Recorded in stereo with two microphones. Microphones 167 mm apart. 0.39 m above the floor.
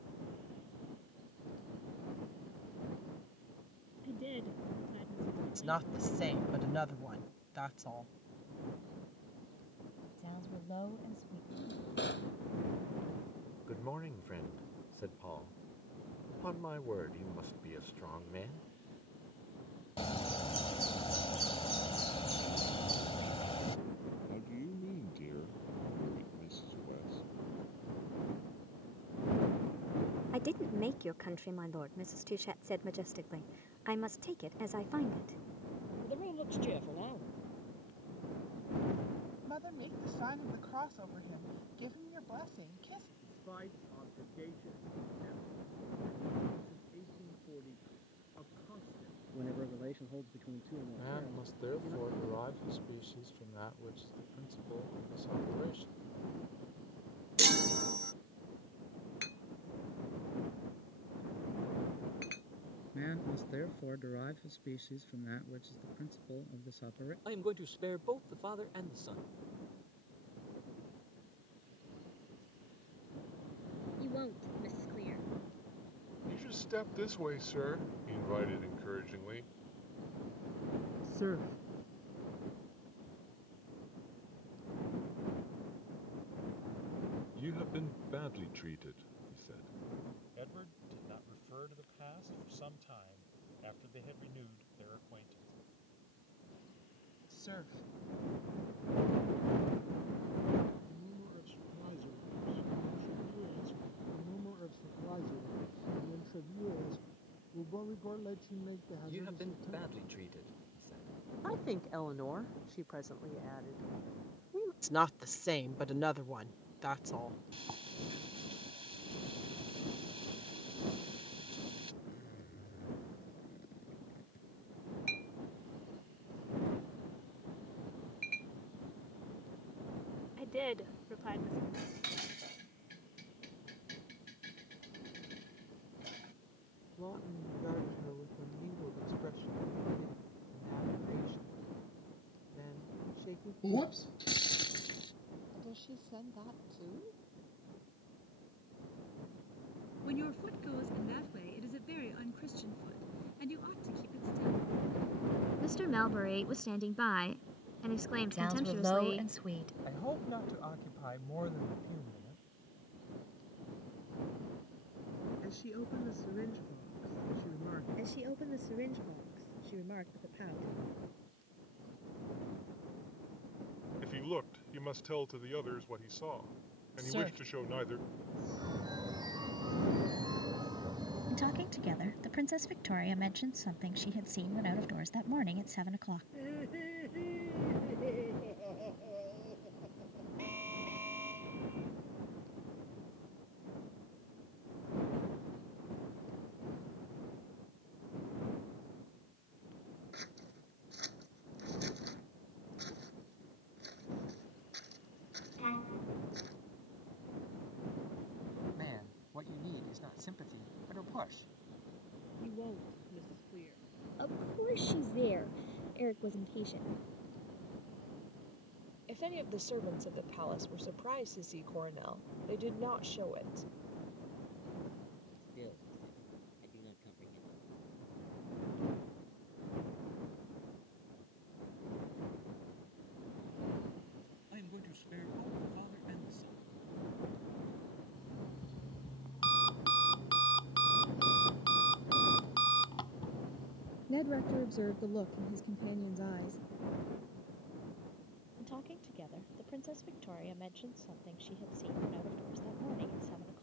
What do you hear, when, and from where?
4.0 s a woman speaking: 40° right (ahead or behind)
5.5 s a woman speaking: 5° right (ahead or behind)
10.2 s a woman speaking: 40° left (ahead or behind)
11.5 s a drawer: 85° left
13.7 s a man speaking: 10° left (ahead or behind)
20.0 s a bird: 30° left (ahead or behind)
24.2 s a man speaking: 65° left (ahead or behind)
30.3 s a woman speaking: 15° right (ahead or behind)
36.0 s a man speaking: 45° left (ahead or behind)
39.5 s a woman speaking: 25° right (ahead or behind)
43.2 s a man speaking: 10° left (ahead or behind)
49.3 s a man speaking: 10° right (ahead or behind)
51.0 s a man speaking: 30° left (ahead or behind)
57.4 s a chime: 70° right (ahead or behind)
59.2 s a clink: 80° left
62.9 s a man speaking: 70° left (ahead or behind)
67.2 s a man speaking: 25° right (ahead or behind)
74.0 s a woman speaking: 70° left (ahead or behind)
76.3 s a man speaking: 5° left (ahead or behind)
81.0 s a woman speaking: 15° right (ahead or behind)
87.3 s a man speaking: 10° right (ahead or behind)
90.4 s a man speaking: 40° right (ahead or behind)
97.3 s a woman speaking: 20° left (ahead or behind)
100.9 s a man speaking: 40° right (ahead or behind)
104.1 s a man speaking: 25° left (ahead or behind)
109.1 s a man speaking: 10° right (ahead or behind)
111.4 s a woman speaking: centre (ahead or behind)
114.8 s a woman speaking: centre (ahead or behind)
117.5 s frying: 30° right (ahead or behind)
122.0 s a zipper: 60° left (ahead or behind)
125.1 s a clink: 60° right (ahead or behind)
130.4 s a woman speaking: 5° right (ahead or behind)
131.7 s dishes clattering: 65° right (ahead or behind)
137.0 s a woman speaking: 20° left (ahead or behind)
143.6 s breaking glass: 25° left (ahead or behind)
145.5 s a woman speaking: 25° right (ahead or behind)
150.0 s a woman speaking: 65° left (ahead or behind)
155.6 s a woman speaking: 5° left (ahead or behind)
158.3 s a woman speaking: 5° right (ahead or behind)
159.8 s a man speaking: 25° left (ahead or behind)
165.4 s a woman speaking: 75° left (ahead or behind)
168.0 s a woman speaking: 80° right
174.0 s a man speaking: 5° left (ahead or behind)
177.0 s a woman speaking: 35° right (ahead or behind)
178.4 s a phone ringing: 25° right (ahead or behind)
181.3 s a woman speaking: 65° right (ahead or behind)
186.3 s laughter: 5° left (ahead or behind)
190.4 s an alarm: 10° right (ahead or behind)
200.1 s scissors: 75° right (ahead or behind)
205.6 s a trumpet: 40° left (ahead or behind)
208.7 s a man speaking: 20° right (ahead or behind)
212.4 s a woman speaking: 45° left (ahead or behind)
214.2 s a woman speaking: 85° left
219.1 s a woman speaking: 40° right (ahead or behind)
225.4 s a man speaking: 80° left
234.5 s a man speaking: 60° right (ahead or behind)
238.2 s an alarm clock: 25° left (ahead or behind)
244.1 s a woman speaking: 25° left (ahead or behind)
248.6 s a woman speaking: 5° left (ahead or behind)